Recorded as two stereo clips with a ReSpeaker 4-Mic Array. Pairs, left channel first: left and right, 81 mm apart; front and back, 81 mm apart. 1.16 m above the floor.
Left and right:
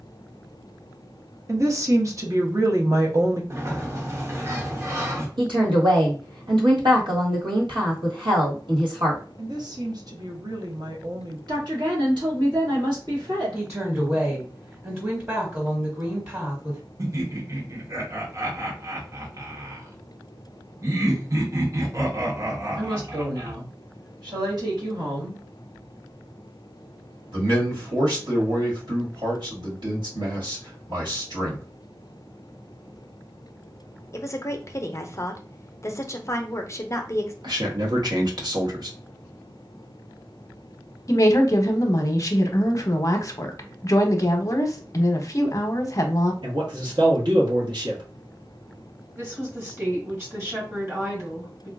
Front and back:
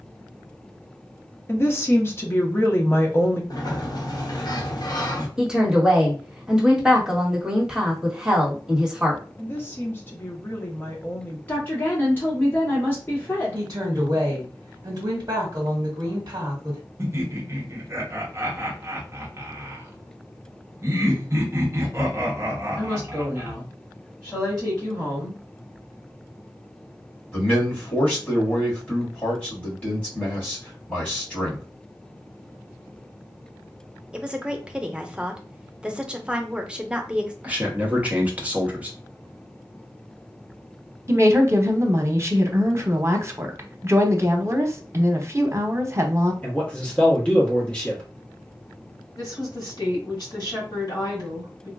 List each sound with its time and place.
1.5 s a woman speaking: 55° right, 0.8 m
3.5 s a sliding door: 35° right, 0.9 m
5.4 s a woman speaking: 100° right, 1.4 m
9.4 s a woman speaking: 60° right, 0.9 m
11.5 s a woman speaking: 65° right, 1.8 m
13.6 s a woman speaking: 145° right, 1.2 m
17.0 s laughter: 130° right, 0.9 m
22.8 s a woman speaking: 75° right, 1.8 m
27.3 s a man speaking: 70° right, 2 m
34.1 s a woman speaking: 110° left, 0.6 m
37.4 s a man speaking: 110° right, 0.9 m
41.1 s a woman speaking: 130° left, 0.6 m
46.4 s a man speaking: 75° right, 1.2 m
49.2 s a woman speaking: 35° right, 1.8 m